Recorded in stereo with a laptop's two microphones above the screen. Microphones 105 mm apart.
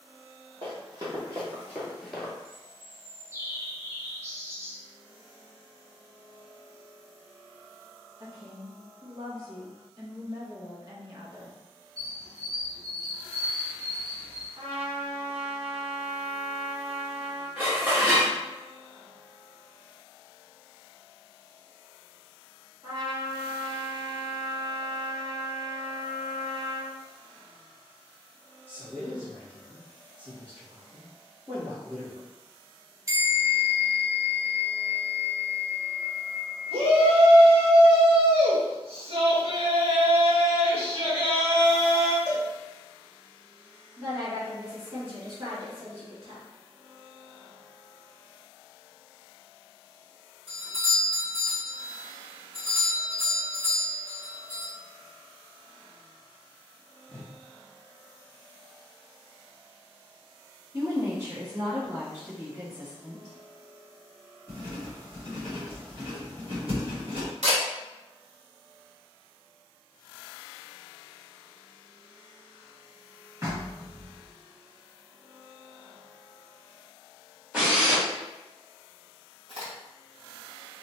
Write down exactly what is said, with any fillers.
A king who loves you and will never love any other. So it is right, said Mister Poppy, when not literally. Human nature is not obliged to be consistent.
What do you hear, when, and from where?
0.6 s running footsteps: 45° right (ahead or behind), 1.9 m; by 2.3 s 10° left (ahead or behind), 1.1 m
2.5 s a bird: 25° right (ahead or behind), 0.9 m
8.2 s a woman speaking: 45° right (ahead or behind), 0.7 m
12.0 s a squeak: 40° right (ahead or behind), 1.6 m
14.6 s a trumpet: 65° right (ahead or behind), 0.9 m
17.6 s dishes clattering: 15° right (ahead or behind), 1.0 m
22.8 s a trumpet: 45° right (ahead or behind), 1.3 m
28.7 s a man speaking: 35° right (ahead or behind), 1.8 m
33.1 s a bell: 30° right (ahead or behind), 0.5 m
36.7 s a shout: 65° right (ahead or behind), 1.3 m
42.3 s a cowbell: 55° right (ahead or behind), 1.6 m
44.0 s a woman speaking: 50° right (ahead or behind), 1.7 m
50.5 s a doorbell: 60° right (ahead or behind), 1.2 m
57.1 s a whoosh: 10° left (ahead or behind), 0.6 m
60.7 s a woman speaking: 35° right (ahead or behind), 1.7 m
64.5 s writing: 55° right (ahead or behind), 2.0 m
67.4 s a camera shutter: 90° right, 1.4 m
73.4 s knocking: 30° right (ahead or behind), 1.7 m
77.5 s a drill: 15° right (ahead or behind), 1.0 m
79.5 s a crack: 70° right (ahead or behind), 1.7 m